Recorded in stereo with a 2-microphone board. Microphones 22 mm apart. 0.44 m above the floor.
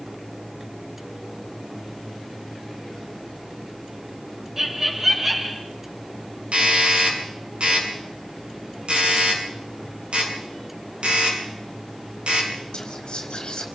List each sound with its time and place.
4.6 s laughter: 20° right (ahead or behind), 4 m; by 5.6 s 10° right (ahead or behind), 4.5 m
6.5 s a doorbell: 70° right (ahead or behind), 7 m
12.7 s whispering: 50° left (ahead or behind), 5 m